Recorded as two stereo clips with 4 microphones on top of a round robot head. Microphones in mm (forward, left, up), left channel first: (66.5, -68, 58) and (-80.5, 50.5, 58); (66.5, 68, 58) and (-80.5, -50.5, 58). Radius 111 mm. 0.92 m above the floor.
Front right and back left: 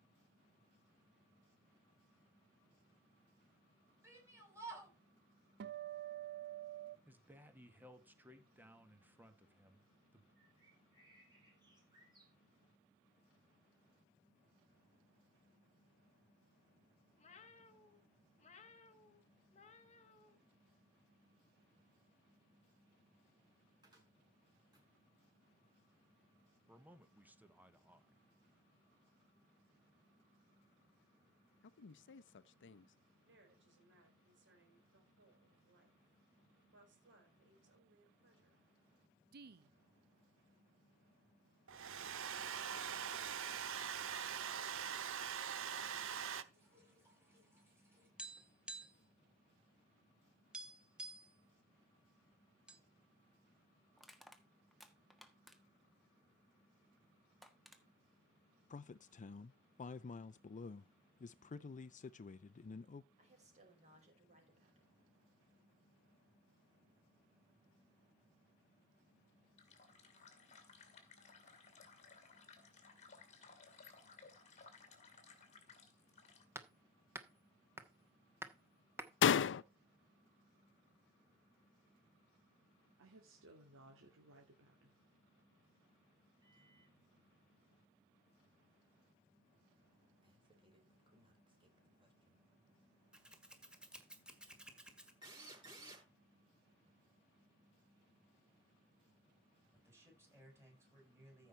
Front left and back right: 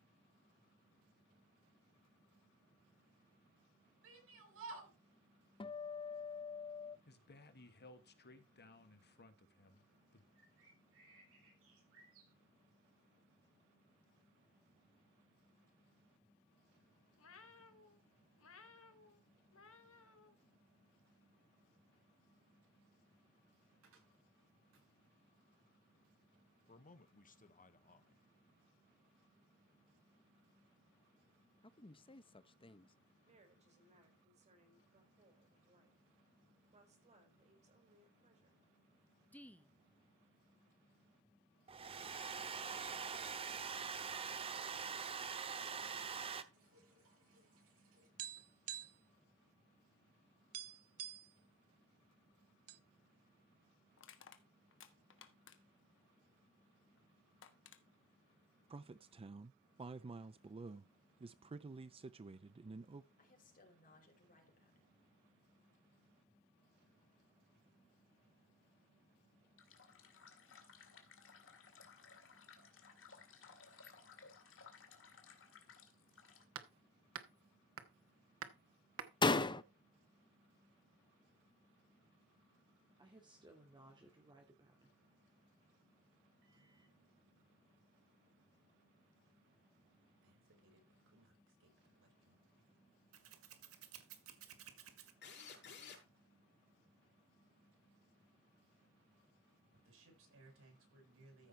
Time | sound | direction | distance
4.0 | a shout | 145° right | 8 m
5.6 | a guitar | 105° left | 0.6 m
7.1 | a man speaking | 60° left | 1.9 m
10.3 | a bird | 150° right | 8 m
17.2 | a cat meowing | 20° left | 1.4 m
23.8 | a cupboard door | 150° right | 8 m
26.7 | a man speaking | 65° left | 1.1 m
31.6 | a man speaking | 25° right | 0.7 m
33.2 | a woman speaking | 165° left | 5 m
39.3 | a woman speaking | 120° left | 0.9 m
41.7 | a hair dryer | 160° left | 0.8 m
46.5 | dripping | 140° right | 8.5 m
48.2 | tapping | 135° right | 0.9 m
54.0 | crushing | 50° left | 1.4 m
58.7 | a man speaking | 85° right | 0.5 m
63.2 | a woman speaking | 85° left | 5.5 m
69.6 | a running tap | 20° left | 2.5 m
76.5 | hammering | 140° right | 1.2 m
79.2 | a door slam | 25° right | 0.6 m
83.0 | a woman speaking | 150° left | 2 m
86.4 | a microwave | 155° right | 7 m
90.2 | a man speaking | 155° right | 5 m
93.1 | scissors | 135° right | 1.9 m
95.2 | a drill | 75° left | 5.5 m
99.7 | a man speaking | 140° right | 7 m